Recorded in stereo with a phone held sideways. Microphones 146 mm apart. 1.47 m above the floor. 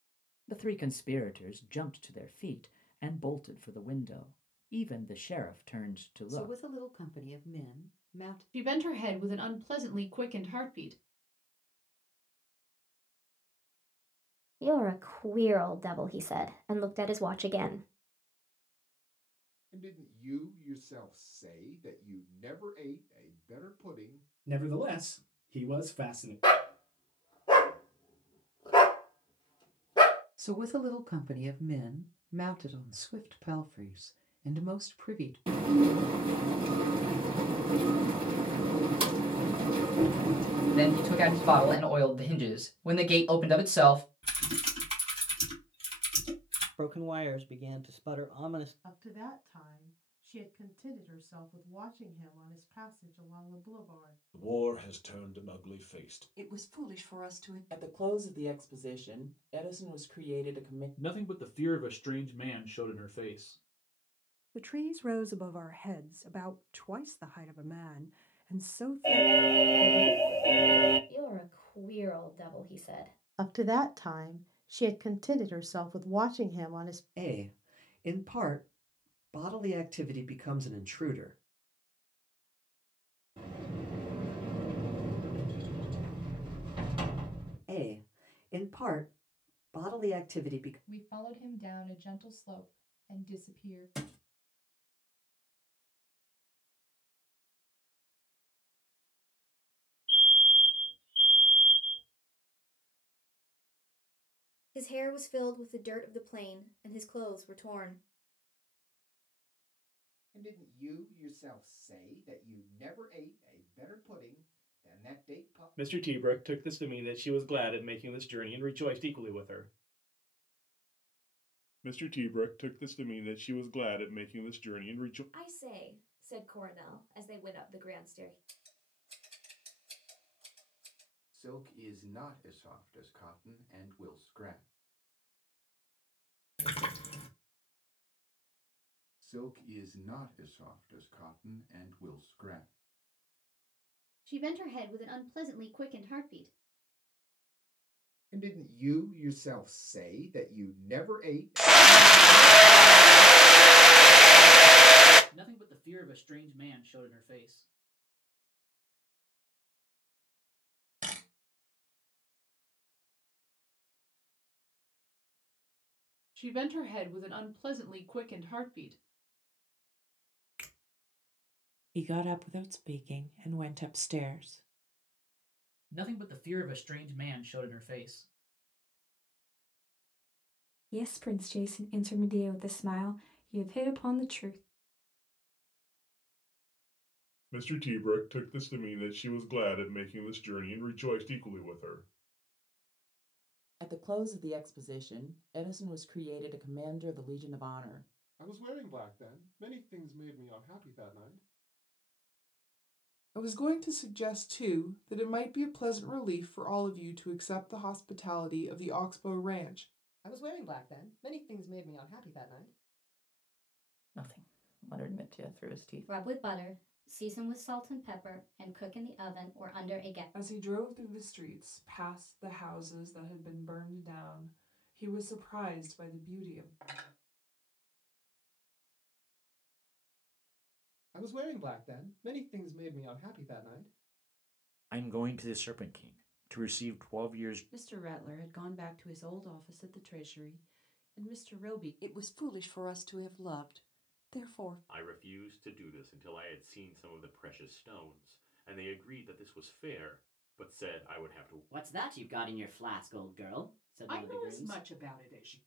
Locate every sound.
0.5 s a man speaking: 70° left (ahead or behind), 0.5 m
6.3 s a woman speaking: 50° left (ahead or behind), 0.8 m
8.5 s a woman speaking: 55° right (ahead or behind), 1.4 m
14.6 s a woman speaking: 20° right (ahead or behind), 0.7 m
19.7 s a man speaking: 45° right (ahead or behind), 2 m
24.5 s a man speaking: 65° right (ahead or behind), 1.3 m
26.4 s a dog barking: 30° left (ahead or behind), 1.1 m
30.4 s a woman speaking: 65° right (ahead or behind), 0.9 m
35.5 s dishes clattering: 40° right (ahead or behind), 2 m
40.8 s a man speaking: 10° right (ahead or behind), 1.7 m
44.2 s typing on a keyboard: 45° right (ahead or behind), 1.7 m
46.8 s a man speaking: 45° right (ahead or behind), 0.5 m
48.8 s a woman speaking: 15° right (ahead or behind), 2.5 m
54.3 s a man speaking: 50° left (ahead or behind), 0.9 m
56.4 s a woman speaking: 25° right (ahead or behind), 2 m
57.7 s a woman speaking: 60° right (ahead or behind), 1.9 m
61.0 s a man speaking: 45° left (ahead or behind), 0.8 m
64.5 s a woman speaking: 15° right (ahead or behind), 0.5 m
69.0 s an alarm: 20° left (ahead or behind), 0.8 m
71.1 s a woman speaking: 75° left (ahead or behind), 1.2 m
73.4 s a woman speaking: 25° right (ahead or behind), 0.6 m
77.2 s a man speaking: 65° right (ahead or behind), 1.1 m
83.4 s a sliding door: 35° right (ahead or behind), 2 m
87.7 s a man speaking: 15° right (ahead or behind), 1.5 m
90.9 s a woman speaking: 80° left, 1.3 m
94.0 s a thud: centre (ahead or behind), 0.9 m
100.1 s a fire alarm: 40° right (ahead or behind), 1.5 m
104.8 s a woman speaking: 70° left (ahead or behind), 0.9 m
110.3 s a man speaking: 45° right (ahead or behind), 2 m
115.8 s a man speaking: 75° right (ahead or behind), 1.1 m
121.8 s a man speaking: 60° left (ahead or behind), 0.6 m
125.3 s a woman speaking: 75° right (ahead or behind), 1.4 m
128.5 s scissors: 45° right (ahead or behind), 1.7 m
131.3 s a man speaking: 35° right (ahead or behind), 1.8 m
136.6 s a splash: 40° left (ahead or behind), 0.8 m
139.2 s a man speaking: 65° right (ahead or behind), 2.5 m
144.3 s a woman speaking: 85° right, 0.8 m
148.3 s a man speaking: 70° right (ahead or behind), 1.5 m
151.6 s a scream: 5° right (ahead or behind), 0.8 m
155.3 s a man speaking: 35° right (ahead or behind), 1.8 m
161.0 s a camera shutter: 60° right (ahead or behind), 1.1 m
166.4 s a woman speaking: 40° right (ahead or behind), 1.8 m
170.6 s a finger snap: 10° right (ahead or behind), 1.3 m
171.9 s a woman speaking: 55° right (ahead or behind), 0.6 m
175.9 s a man speaking: 80° right, 1.4 m
180.9 s a woman speaking: 5° left (ahead or behind), 1.1 m
187.5 s a man speaking: 50° left (ahead or behind), 0.9 m
193.8 s a woman speaking: 25° right (ahead or behind), 0.8 m
198.4 s a man speaking: 65° right (ahead or behind), 1.9 m
203.3 s a woman speaking: 40° left (ahead or behind), 0.7 m
210.2 s a man speaking: 35° left (ahead or behind), 1.0 m
214.2 s a woman speaking: 10° left (ahead or behind), 0.9 m
216.1 s a woman speaking: 50° right (ahead or behind), 1.7 m
220.3 s a woman speaking: 30° right (ahead or behind), 2 m
226.8 s cutlery clinking: 15° right (ahead or behind), 1.6 m
231.1 s a man speaking: 55° right (ahead or behind), 1.4 m
234.9 s a man speaking: 15° right (ahead or behind), 0.7 m
237.7 s a woman speaking: centre (ahead or behind), 1.3 m
242.0 s a woman speaking: 30° left (ahead or behind), 0.7 m
244.9 s a man speaking: 10° right (ahead or behind), 1.0 m
251.7 s a man speaking: 70° right (ahead or behind), 1.0 m
254.1 s a woman speaking: 10° right (ahead or behind), 2 m